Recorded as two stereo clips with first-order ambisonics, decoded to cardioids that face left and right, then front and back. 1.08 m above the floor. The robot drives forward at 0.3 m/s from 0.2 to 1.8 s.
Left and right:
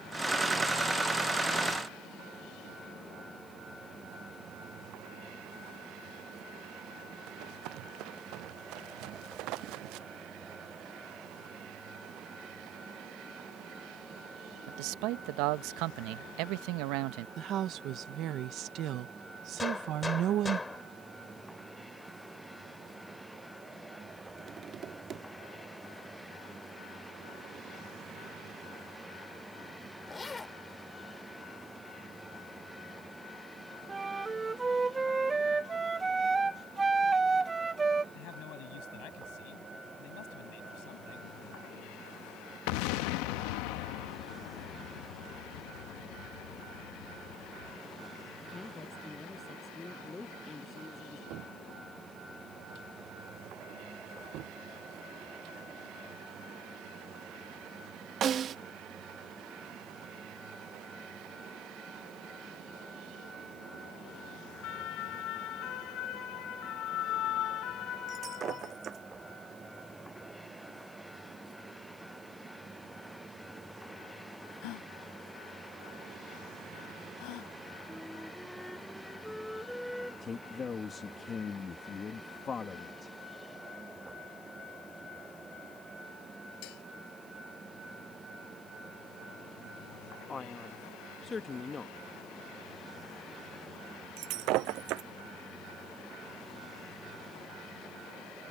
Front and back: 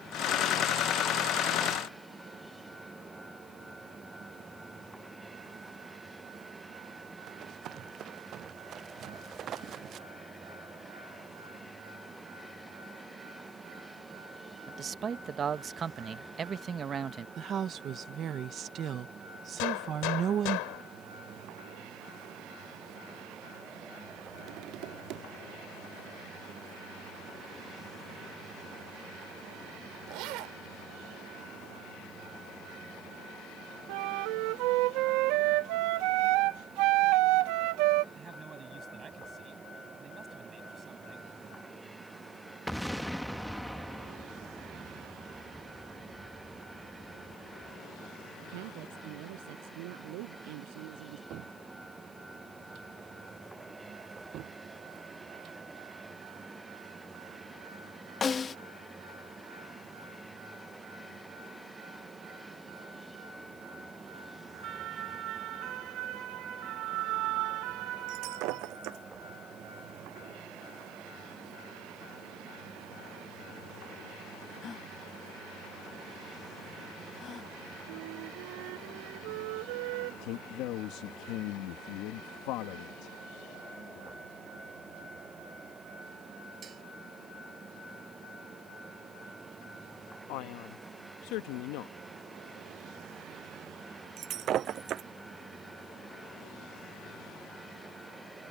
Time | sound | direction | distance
7.3 | running footsteps | 125° right | ?
14.7 | a man speaking | 110° right | ?
17.4 | a woman speaking | 125° right | ?
19.6 | a gunshot | 10° left | ?
24.4 | tapping | 145° right | ?
30.1 | a zipper | 165° left | ?
33.9 | a flute | 165° right | ?
38.1 | a man speaking | 110° left | ?
42.7 | an explosion | 85° left | ?
48.4 | a woman speaking | 170° left | ?
51.3 | a cupboard door | 130° right | ?
58.2 | a snare drum | 55° right | ?
64.6 | a siren | 130° left | ?
68.1 | breaking glass | 150° right | ?
74.6 | a gasp | 65° left | ?
77.9 | a flute | straight behind | ?
80.2 | a man speaking | 20° left | ?
86.6 | dishes clattering | 115° left | ?
90.3 | a man speaking | 15° left | ?
94.2 | breaking glass | 125° right | ?